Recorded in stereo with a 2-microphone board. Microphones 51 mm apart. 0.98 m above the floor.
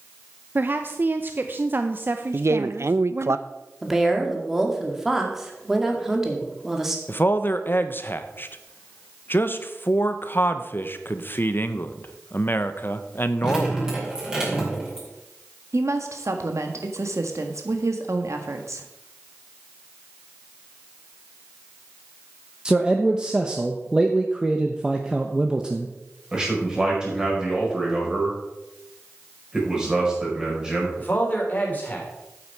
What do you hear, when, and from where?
0.6 s a woman speaking: 40° right (ahead or behind), 0.6 m
2.3 s a man speaking: 65° right (ahead or behind), 0.5 m
3.8 s a woman speaking: 5° right (ahead or behind), 2 m
7.1 s a man speaking: 45° left (ahead or behind), 0.7 m
13.4 s dripping: 15° right (ahead or behind), 4.5 m
15.7 s a woman speaking: 80° right, 1.5 m
22.6 s a man speaking: 15° right (ahead or behind), 0.8 m
26.3 s a man speaking: 15° right (ahead or behind), 4.5 m
31.0 s a man speaking: 35° left (ahead or behind), 3 m